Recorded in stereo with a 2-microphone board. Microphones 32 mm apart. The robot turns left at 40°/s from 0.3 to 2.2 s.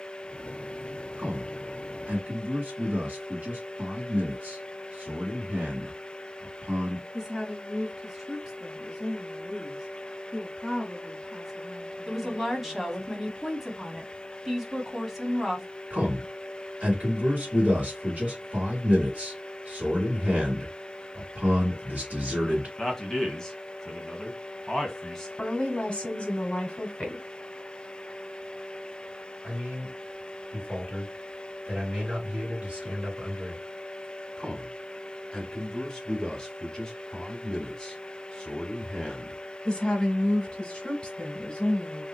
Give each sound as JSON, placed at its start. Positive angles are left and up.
{"t": 1.2, "sound": "a man speaking", "azimuth_deg": -50, "distance_m": 2.0}
{"t": 7.1, "sound": "a woman speaking", "side_deg": -10, "distance_m": 1.7}
{"t": 12.1, "sound": "a woman speaking", "side_deg": -5, "distance_m": 1.0}
{"t": 15.9, "sound": "a man speaking", "side_deg": -45, "distance_m": 2.0}
{"t": 22.8, "sound": "a man speaking", "side_deg": 10, "distance_m": 1.3}
{"t": 25.4, "sound": "a woman speaking", "side_deg": 30, "distance_m": 1.4}
{"t": 29.4, "sound": "a man speaking", "side_deg": -45, "distance_m": 2.0}
{"t": 34.4, "sound": "a man speaking", "side_deg": 15, "distance_m": 1.2}
{"t": 39.6, "sound": "a woman speaking", "side_deg": 20, "distance_m": 1.5}